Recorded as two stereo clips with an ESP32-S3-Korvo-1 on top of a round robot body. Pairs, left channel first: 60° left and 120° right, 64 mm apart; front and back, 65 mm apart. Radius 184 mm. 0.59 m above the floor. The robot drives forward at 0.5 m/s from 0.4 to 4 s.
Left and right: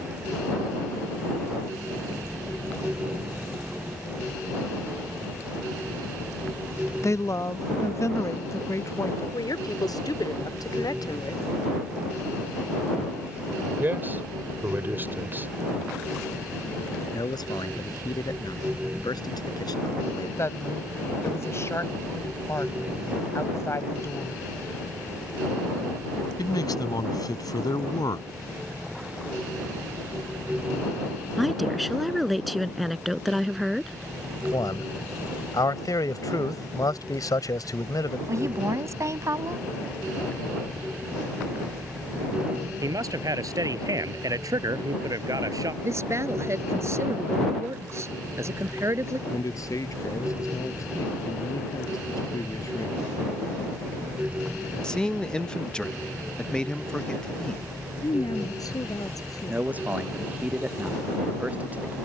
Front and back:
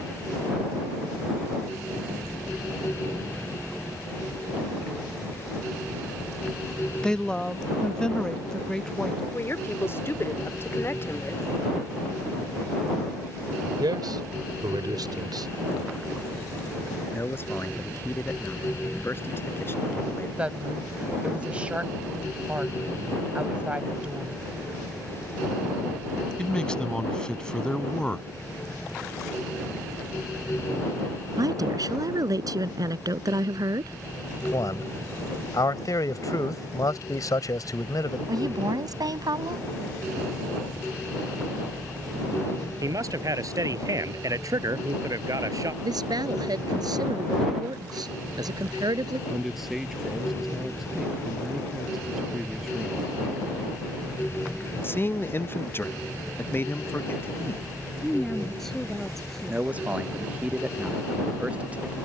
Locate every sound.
7.0 s a woman speaking: 75° left
9.3 s a woman speaking: 50° left
13.8 s a man speaking: straight behind
17.1 s a man speaking: 55° left
20.4 s a woman speaking: 105° left
26.4 s a man speaking: 75° left
31.4 s a woman speaking: 150° left
34.5 s a man speaking: 30° left
38.3 s a woman speaking: 160° right
42.8 s a man speaking: 150° right
45.8 s a woman speaking: 165° right
49.3 s a man speaking: 90° left
54.8 s a man speaking: 10° right
58.0 s a woman speaking: 85° left
59.5 s a man speaking: 145° right